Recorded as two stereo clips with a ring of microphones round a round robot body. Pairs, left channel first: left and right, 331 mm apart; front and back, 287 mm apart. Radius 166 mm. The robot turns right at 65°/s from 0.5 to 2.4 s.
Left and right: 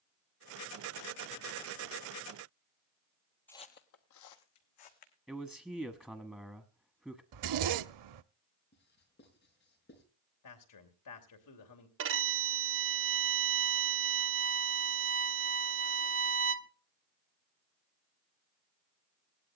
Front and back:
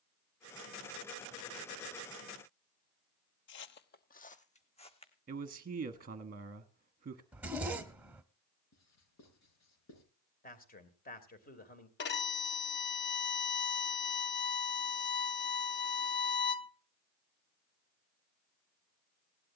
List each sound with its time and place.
3.5 s footsteps: 5° left, 0.7 m; by 5.1 s 70° left, 2.5 m
5.3 s a man speaking: straight behind, 1.0 m
7.3 s a zipper: 95° right, 0.5 m
8.7 s writing: 30° left, 6.5 m
10.4 s a man speaking: 60° left, 3 m
12.0 s a violin: 50° right, 0.6 m